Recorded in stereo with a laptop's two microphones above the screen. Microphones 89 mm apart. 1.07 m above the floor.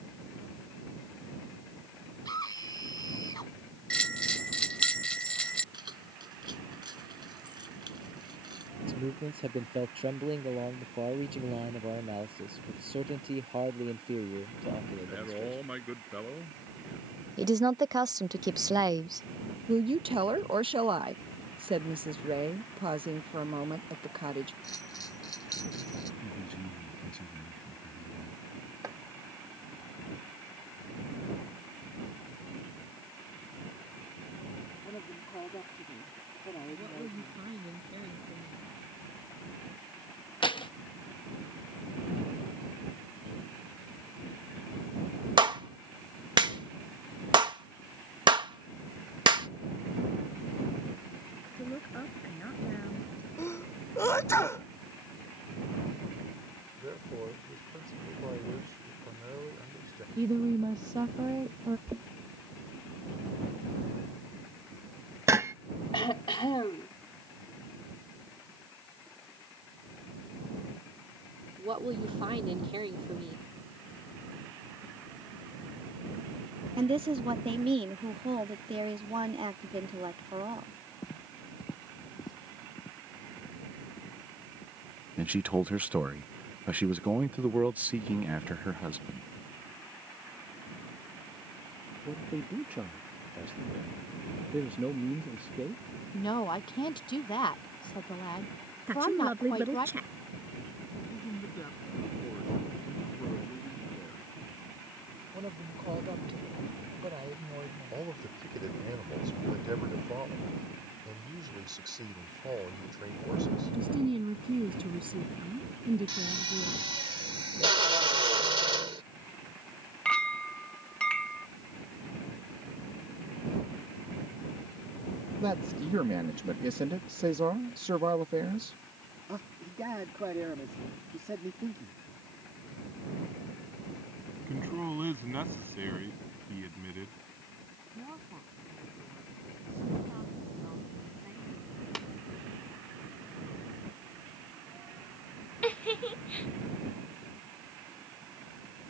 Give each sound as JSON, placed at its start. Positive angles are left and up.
{"t": 2.2, "sound": "a scream", "side_deg": 45}
{"t": 3.9, "sound": "a bell", "side_deg": 10}
{"t": 5.7, "sound": "keys jangling", "side_deg": -55}
{"t": 8.8, "sound": "a man speaking", "side_deg": -85}
{"t": 14.9, "sound": "a man speaking", "side_deg": -10}
{"t": 17.4, "sound": "a woman speaking", "side_deg": -45}
{"t": 19.7, "sound": "a woman speaking", "side_deg": -75}
{"t": 24.6, "sound": "a bell", "side_deg": 45}
{"t": 26.2, "sound": "a man speaking", "side_deg": 10}
{"t": 28.8, "sound": "chopping", "side_deg": -40}
{"t": 34.8, "sound": "a woman speaking", "side_deg": 45}
{"t": 36.7, "sound": "a woman speaking", "side_deg": -65}
{"t": 40.4, "sound": "keys jangling", "side_deg": 65}
{"t": 45.4, "sound": "a clap", "side_deg": -60}
{"t": 51.6, "sound": "a woman speaking", "side_deg": 15}
{"t": 53.4, "sound": "a sneeze", "side_deg": 30}
{"t": 56.8, "sound": "a man speaking", "side_deg": -40}
{"t": 60.2, "sound": "a woman speaking", "side_deg": -45}
{"t": 61.9, "sound": "knocking", "side_deg": -30}
{"t": 65.9, "sound": "throat clearing", "side_deg": 70}
{"t": 71.6, "sound": "a woman speaking", "side_deg": -80}
{"t": 76.8, "sound": "a woman speaking", "side_deg": -80}
{"t": 81.0, "sound": "footsteps", "side_deg": 45}
{"t": 85.2, "sound": "a man speaking", "side_deg": -15}
{"t": 92.0, "sound": "a man speaking", "side_deg": -20}
{"t": 96.1, "sound": "a woman speaking", "side_deg": 60}
{"t": 98.9, "sound": "a woman speaking", "side_deg": -25}
{"t": 101.1, "sound": "a man speaking", "side_deg": 40}
{"t": 105.3, "sound": "a woman speaking", "side_deg": -85}
{"t": 107.9, "sound": "a man speaking", "side_deg": -55}
{"t": 113.7, "sound": "a woman speaking", "side_deg": -75}
{"t": 116.1, "sound": "a drill", "side_deg": -70}
{"t": 120.0, "sound": "a clink", "side_deg": 10}
{"t": 125.4, "sound": "a man speaking", "side_deg": -70}
{"t": 129.3, "sound": "a man speaking", "side_deg": -40}
{"t": 134.5, "sound": "a man speaking", "side_deg": -25}
{"t": 137.9, "sound": "a woman speaking", "side_deg": -25}
{"t": 141.9, "sound": "tapping", "side_deg": 5}
{"t": 145.6, "sound": "a giggle", "side_deg": 15}